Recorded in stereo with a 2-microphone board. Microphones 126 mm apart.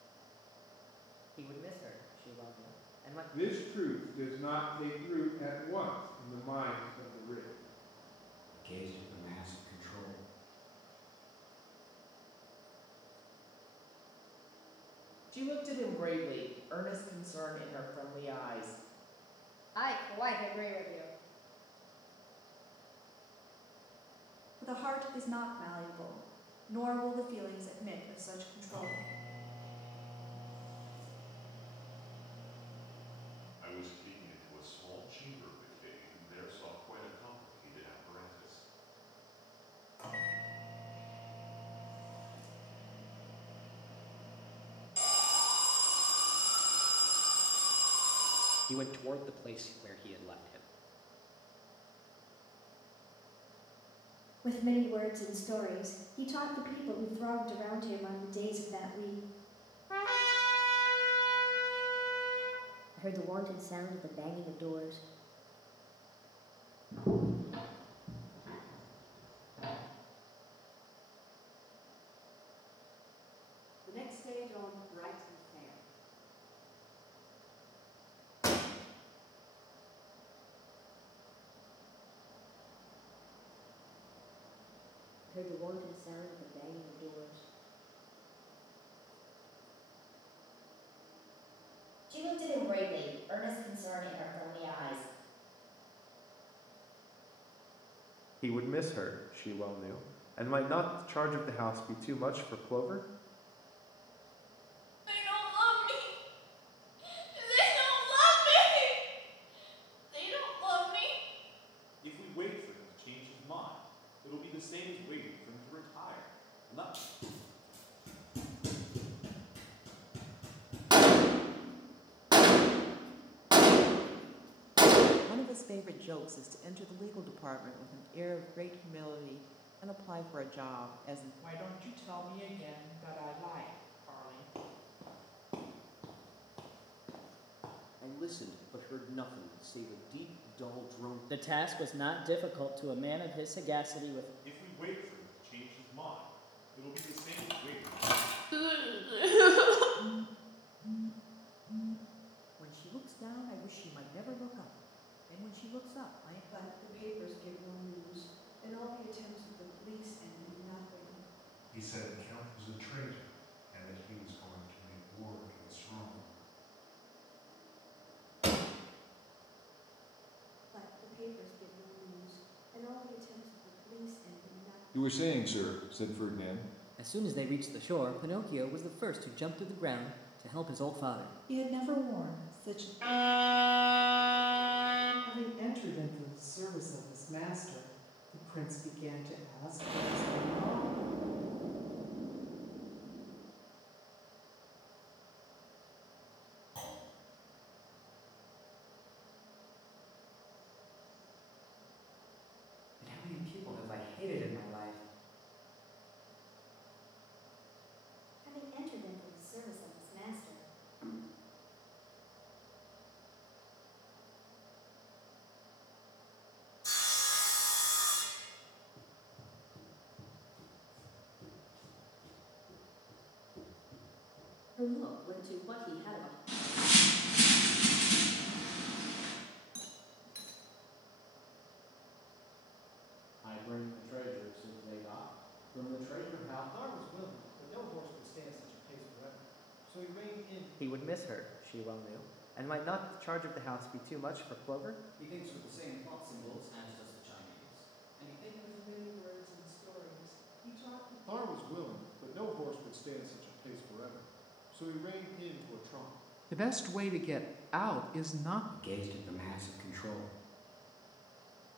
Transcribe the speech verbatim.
He would miss her. She loved him. And what this truth does not take root at once in the minds of the rich. Gaze at the mass of control. She looked at him gravely, earnest concern in her friendly eyes. I quite agree with you. The heart is not malleable, nor will the feelings admit of such control. I was taken into a small chamber of the cave and there saw quite a complicated apparatus. He went toward the place where he had left him. With many words and stories, he taught the people who thronged around him on the days of that week. I heard the wonted sound of the banging of doors. The next day dawned bright and fair. I heard the wonted sound of the banging of doors. She looked at him gravely, earnest concern in her friendly eyes. He would miss her, she well knew, and might not the charge of the house be too much for Clover? They don't love me! They don't love me! They don't love me! If we wait for him to change his mind, it'll be the same as waiting for him to retire. Not One of his favorite jokes is to enter the legal department with an air of great humility and apply for a job as in, why don't you tell me again that I lied, Carly? I listened, but heard nothing save a deep, dull drone. The task was not difficult to a man of his sagacity with... If we wait for him to change his mind, it'll be the same as waiting. When she looks down, I wish she might never look up. And when she looks up, I... But the papers give no news, and all the attempts of the police ended in nothing. He said the Count was a traitor, and that he was going to make war against Rome. But the papers give no news, and all the attempts of the police ended in nothing. You were saying, sir, said Ferdinand. As soon as they reached the shore, Pinocchio was the first to jump to the ground to help his old father. He had never worn such... Having entered into the service of his master, the prince began to ask what was going on. And how many people have I hated in my life? Having entered into the service of his master, her look went to what he had about. I bring the treasure, said Zadok. From the treasure house. Dar was willing, but no horse could stand such a pace forever. So he reined in. He would miss her, she well knew, and might not the charge of the house be too much for Clover? He thinks with the same thought symbols as does the Chinese. And he thinks with many words and stories. He talked. Dar was willing, but no horse could stand such a pace forever. So he reined into a trunk. The best way to get out is not... Gazed at the mass of control.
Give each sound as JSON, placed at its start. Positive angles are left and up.
{"t": 1.4, "sound": "a man speaking", "side_deg": -15, "distance_m": 1.0}
{"t": 3.3, "sound": "a man speaking", "side_deg": 55, "distance_m": 1.1}
{"t": 8.5, "sound": "a man speaking", "side_deg": 50, "distance_m": 3.0}
{"t": 15.3, "sound": "a woman speaking", "side_deg": 25, "distance_m": 1.1}
{"t": 19.8, "sound": "a woman speaking", "side_deg": 30, "distance_m": 1.0}
{"t": 24.6, "sound": "a woman speaking", "side_deg": -20, "distance_m": 1.6}
{"t": 28.7, "sound": "a microwave", "side_deg": 25, "distance_m": 3.5}
{"t": 33.6, "sound": "a man speaking", "side_deg": 30, "distance_m": 4.0}
{"t": 40.0, "sound": "a microwave", "side_deg": 15, "distance_m": 1.3}
{"t": 45.0, "sound": "an alarm", "side_deg": 55, "distance_m": 1.4}
{"t": 48.7, "sound": "a man speaking", "side_deg": 10, "distance_m": 0.8}
{"t": 54.4, "sound": "a woman speaking", "side_deg": 30, "distance_m": 1.8}
{"t": 59.9, "sound": "a trumpet", "side_deg": 30, "distance_m": 1.0}
{"t": 63.0, "sound": "a woman speaking", "side_deg": -25, "distance_m": 0.7}
{"t": 66.9, "sound": "a crack", "side_deg": -25, "distance_m": 3.0}
{"t": 73.8, "sound": "a woman speaking", "side_deg": 60, "distance_m": 4.0}
{"t": 78.4, "sound": "a pop", "side_deg": 25, "distance_m": 1.2}
{"t": 85.3, "sound": "a woman speaking", "side_deg": -15, "distance_m": 1.0}
{"t": 92.1, "sound": "a woman speaking", "side_deg": -45, "distance_m": 2.5}
{"t": 98.4, "sound": "a man speaking", "side_deg": 20, "distance_m": 0.7}
{"t": 105.1, "sound": "crying", "side_deg": 45, "distance_m": 1.4}
{"t": 112.0, "sound": "a man speaking", "side_deg": 40, "distance_m": 1.5}
{"t": 116.9, "sound": "tape being pulled", "side_deg": 50, "distance_m": 3.5}
{"t": 120.9, "sound": "a gunshot", "side_deg": -35, "distance_m": 0.6}
{"t": 125.3, "sound": "a woman speaking", "side_deg": -15, "distance_m": 0.6}
{"t": 131.4, "sound": "a woman speaking", "side_deg": -10, "distance_m": 2.5}
{"t": 134.6, "sound": "footsteps", "side_deg": -55, "distance_m": 2.5}
{"t": 138.0, "sound": "a man speaking", "side_deg": 35, "distance_m": 0.8}
{"t": 141.3, "sound": "a man speaking", "side_deg": -30, "distance_m": 0.5}
{"t": 144.4, "sound": "a man speaking", "side_deg": 25, "distance_m": 4.0}
{"t": 147.0, "sound": "keys jangling", "side_deg": 50, "distance_m": 0.7}
{"t": 148.5, "sound": "crying", "side_deg": -35, "distance_m": 0.6}
{"t": 149.9, "sound": "a phone buzzing", "side_deg": 25, "distance_m": 2.5}
{"t": 152.6, "sound": "a man speaking", "side_deg": 25, "distance_m": 0.7}
{"t": 156.5, "sound": "a woman speaking", "side_deg": 50, "distance_m": 3.0}
{"t": 161.7, "sound": "a man speaking", "side_deg": 50, "distance_m": 4.5}
{"t": 168.4, "sound": "a pop", "side_deg": -60, "distance_m": 1.1}
{"t": 170.7, "sound": "a woman speaking", "side_deg": -25, "distance_m": 1.9}
{"t": 174.9, "sound": "a man speaking", "side_deg": 50, "distance_m": 0.7}
{"t": 177.0, "sound": "a man speaking", "side_deg": -30, "distance_m": 0.5}
{"t": 181.5, "sound": "a woman speaking", "side_deg": -50, "distance_m": 0.9}
{"t": 183.0, "sound": "a violin", "side_deg": -15, "distance_m": 1.1}
{"t": 185.2, "sound": "a woman speaking", "side_deg": 70, "distance_m": 2.5}
{"t": 189.8, "sound": "an explosion", "side_deg": -50, "distance_m": 0.8}
{"t": 196.8, "sound": "a clunk", "side_deg": 40, "distance_m": 3.5}
{"t": 203.0, "sound": "a man speaking", "side_deg": -5, "distance_m": 3.0}
{"t": 208.4, "sound": "a woman speaking", "side_deg": -55, "distance_m": 2.5}
{"t": 211.0, "sound": "knocking", "side_deg": 40, "distance_m": 3.0}
{"t": 216.8, "sound": "sawing", "side_deg": 25, "distance_m": 0.8}
{"t": 219.0, "sound": "running footsteps", "side_deg": 10, "distance_m": 1.8}
{"t": 224.8, "sound": "a woman speaking", "side_deg": 40, "distance_m": 1.7}
{"t": 226.5, "sound": "a bird", "side_deg": 75, "distance_m": 3.5}
{"t": 229.8, "sound": "a rattle", "side_deg": -20, "distance_m": 0.8}
{"t": 233.4, "sound": "a man speaking", "side_deg": 35, "distance_m": 1.4}
{"t": 236.7, "sound": "a man speaking", "side_deg": 70, "distance_m": 2.5}
{"t": 240.8, "sound": "a man speaking", "side_deg": 20, "distance_m": 0.6}
{"t": 245.2, "sound": "a man speaking", "side_deg": 15, "distance_m": 4.0}
{"t": 248.6, "sound": "a woman speaking", "side_deg": 45, "distance_m": 4.0}
{"t": 251.3, "sound": "a man speaking", "side_deg": -40, "distance_m": 1.2}
{"t": 256.5, "sound": "a woman speaking", "side_deg": -5, "distance_m": 0.5}
{"t": 258.7, "sound": "a man speaking", "side_deg": 20, "distance_m": 1.1}